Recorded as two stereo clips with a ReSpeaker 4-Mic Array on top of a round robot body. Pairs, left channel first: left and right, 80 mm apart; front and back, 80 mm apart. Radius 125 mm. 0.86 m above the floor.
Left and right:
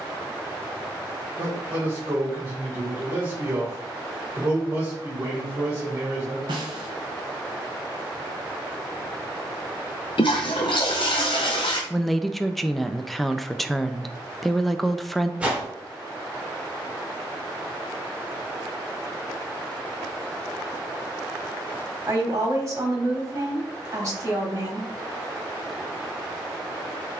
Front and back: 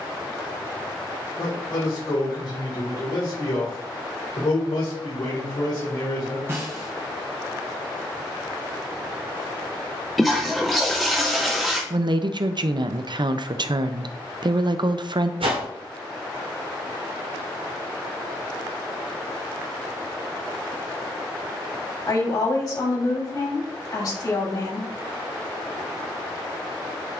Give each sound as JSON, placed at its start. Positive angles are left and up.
{"t": 1.4, "sound": "a man speaking", "azimuth_deg": -35, "distance_m": 3.5}
{"t": 6.5, "sound": "a snare drum", "azimuth_deg": -120, "distance_m": 1.1}
{"t": 10.2, "sound": "a toilet flushing", "azimuth_deg": 90, "distance_m": 0.6}
{"t": 11.9, "sound": "a woman speaking", "azimuth_deg": 180, "distance_m": 0.6}
{"t": 15.4, "sound": "a whoosh", "azimuth_deg": -165, "distance_m": 0.8}
{"t": 22.1, "sound": "a woman speaking", "azimuth_deg": -40, "distance_m": 3.0}